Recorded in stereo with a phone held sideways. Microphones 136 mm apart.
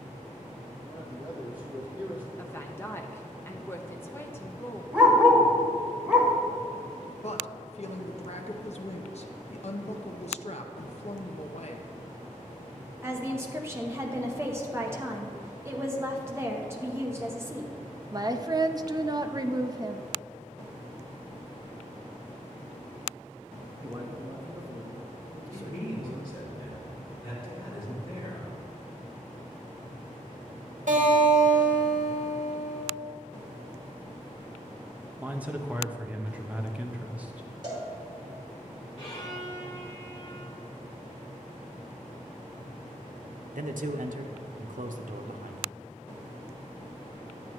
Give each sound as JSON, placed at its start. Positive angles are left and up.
{"t": 0.8, "sound": "a man speaking", "side_deg": -15, "distance_m": 2.5}
{"t": 2.4, "sound": "a woman speaking", "side_deg": 15, "distance_m": 0.9}
{"t": 4.9, "sound": "a dog barking", "side_deg": -10, "distance_m": 1.5}
{"t": 7.2, "sound": "a woman speaking", "side_deg": 55, "distance_m": 0.8}
{"t": 13.0, "sound": "a woman speaking", "side_deg": -20, "distance_m": 1.1}
{"t": 18.1, "sound": "a woman speaking", "side_deg": -30, "distance_m": 0.6}
{"t": 23.8, "sound": "a man speaking", "side_deg": -25, "distance_m": 1.7}
{"t": 25.5, "sound": "a man speaking", "side_deg": 35, "distance_m": 3.5}
{"t": 30.9, "sound": "a guitar", "side_deg": -65, "distance_m": 1.9}
{"t": 35.2, "sound": "a man speaking", "side_deg": -10, "distance_m": 0.6}
{"t": 37.6, "sound": "a cowbell", "side_deg": -30, "distance_m": 1.8}
{"t": 39.0, "sound": "a violin", "side_deg": 40, "distance_m": 1.4}
{"t": 43.5, "sound": "a man speaking", "side_deg": -75, "distance_m": 0.6}